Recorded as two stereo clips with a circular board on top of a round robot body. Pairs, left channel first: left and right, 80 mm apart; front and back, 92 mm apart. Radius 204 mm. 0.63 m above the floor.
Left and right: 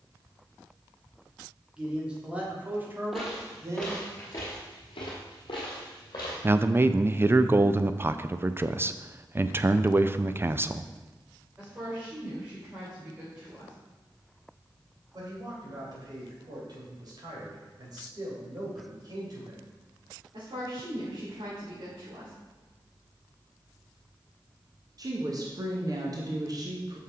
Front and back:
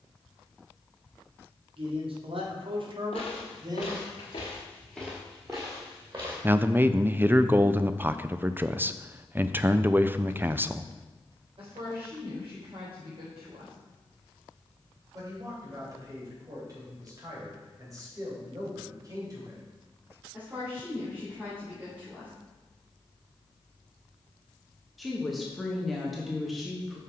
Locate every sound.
1.8 s a man speaking: 170° right, 2 m; by 4.0 s 130° right, 1.4 m
3.1 s footsteps: 5° right, 1.7 m; by 6.3 s 135° left, 1.8 m
6.4 s a man speaking: 125° right, 0.6 m
11.6 s a woman speaking: 160° right, 4 m
15.1 s a man speaking: 125° right, 3.5 m
20.3 s a woman speaking: 105° right, 3.5 m
25.0 s a woman speaking: 90° right, 1.5 m